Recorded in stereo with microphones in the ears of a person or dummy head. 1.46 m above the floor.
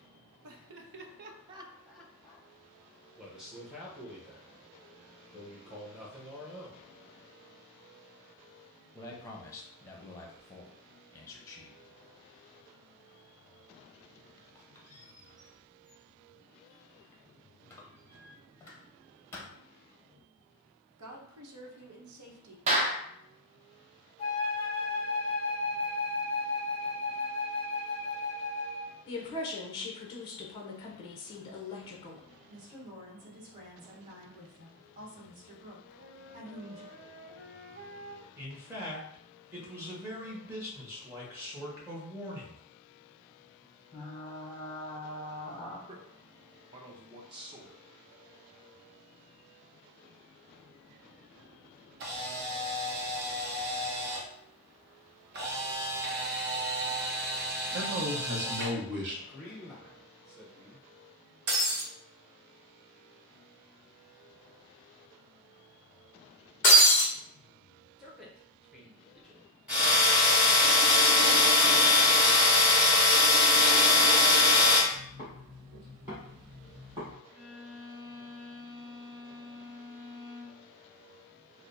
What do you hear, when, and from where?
0.4 s laughter: 80° right, 0.8 m; by 2.5 s 20° left (ahead or behind), 0.8 m
3.2 s a man speaking: 5° right (ahead or behind), 0.9 m
8.9 s a man speaking: 15° left (ahead or behind), 0.8 m
14.6 s a squeak: 15° left (ahead or behind), 0.7 m
21.0 s a woman speaking: 85° right, 0.8 m
22.7 s a clap: 35° right (ahead or behind), 0.6 m
24.2 s a flute: 25° left (ahead or behind), 0.9 m
29.1 s a woman speaking: 25° left (ahead or behind), 0.7 m
32.5 s a woman speaking: 40° right (ahead or behind), 1.1 m
35.8 s a flute: 55° right (ahead or behind), 0.7 m
38.4 s a man speaking: 15° right (ahead or behind), 1.3 m
43.9 s frying: 10° left (ahead or behind), 1.0 m
45.9 s a man speaking: 25° right (ahead or behind), 0.7 m
52.0 s a camera shutter: 55° right (ahead or behind), 0.9 m
57.7 s a man speaking: 60° right (ahead or behind), 0.9 m
59.3 s a man speaking: 5° right (ahead or behind), 1.9 m
61.5 s breaking glass: 65° right (ahead or behind), 1.2 m
66.6 s breaking glass: 15° left (ahead or behind), 0.8 m
68.0 s a man speaking: centre (ahead or behind), 0.7 m
69.7 s a drill: 5° right (ahead or behind), 1.8 m
74.9 s footsteps: 10° left (ahead or behind), 1.6 m; by 77.2 s 20° right (ahead or behind), 2 m
77.3 s a violin: 50° right (ahead or behind), 1.0 m